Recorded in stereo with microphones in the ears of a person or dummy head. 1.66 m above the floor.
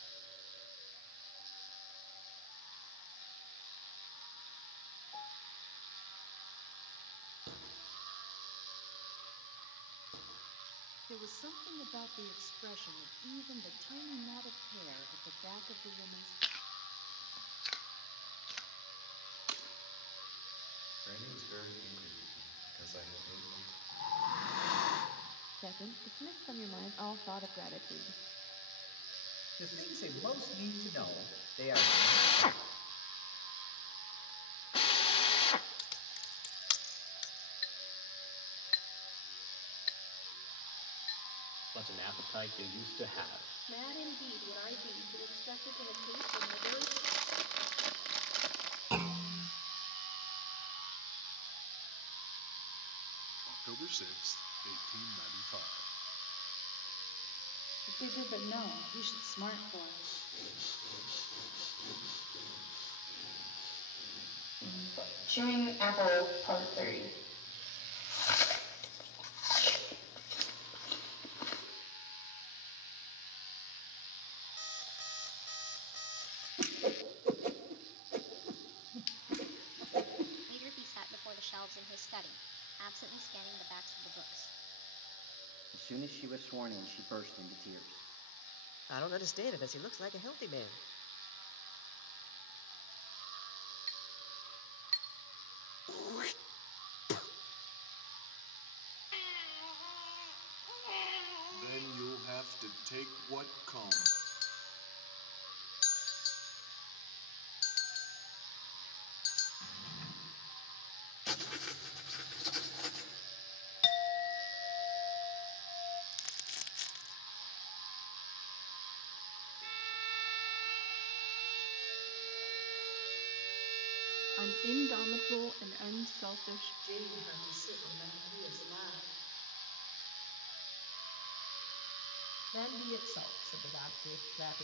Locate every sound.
5.1 s a piano: 5° left (ahead or behind), 1.8 m
7.5 s a thud: 65° right (ahead or behind), 9.5 m
11.1 s a woman speaking: 55° right (ahead or behind), 2.0 m
16.4 s chewing: centre (ahead or behind), 0.7 m
19.5 s breaking glass: 60° right (ahead or behind), 3 m
21.1 s a man speaking: 55° right (ahead or behind), 7 m
23.9 s a whoosh: 65° left (ahead or behind), 1.1 m
25.6 s a woman speaking: 5° left (ahead or behind), 1.5 m
29.6 s a man speaking: 50° left (ahead or behind), 4.5 m
31.7 s a drill: 25° left (ahead or behind), 0.7 m
35.8 s typing on a keyboard: 20° left (ahead or behind), 0.7 m
37.6 s a clink: 10° left (ahead or behind), 0.8 m
41.7 s a man speaking: 25° right (ahead or behind), 3 m
43.7 s a woman speaking: 25° left (ahead or behind), 5 m
45.9 s crumpling: 55° right (ahead or behind), 1.3 m
48.9 s a clunk: 15° right (ahead or behind), 1.1 m
53.5 s a man speaking: 90° right, 0.9 m
57.9 s a woman speaking: 30° left (ahead or behind), 3.5 m
60.0 s breathing: 20° left (ahead or behind), 5 m
64.6 s chewing: 10° left (ahead or behind), 2.5 m
74.6 s an alarm clock: 10° right (ahead or behind), 1.4 m
76.6 s a whoosh: 45° right (ahead or behind), 1.7 m
80.5 s a woman speaking: 70° right (ahead or behind), 1.3 m
85.7 s a man speaking: 65° right (ahead or behind), 1.6 m
88.9 s a man speaking: 75° left (ahead or behind), 0.8 m
93.9 s a clink: 30° right (ahead or behind), 1.6 m
95.9 s throat clearing: 60° left (ahead or behind), 0.5 m
99.1 s a baby crying: 25° left (ahead or behind), 3 m
101.5 s a man speaking: 90° right, 1.9 m
103.9 s a bell: 40° left (ahead or behind), 1.5 m
109.6 s a drawer: 50° left (ahead or behind), 4.5 m
111.2 s writing: 5° right (ahead or behind), 5.5 m
113.8 s a clink: 25° left (ahead or behind), 0.7 m
116.1 s crumpling: 60° left (ahead or behind), 0.9 m
119.6 s a violin: 60° right (ahead or behind), 3.5 m
124.4 s a woman speaking: 50° right (ahead or behind), 0.9 m
126.8 s a woman speaking: 85° right, 8.5 m
132.5 s a woman speaking: 70° left (ahead or behind), 1.5 m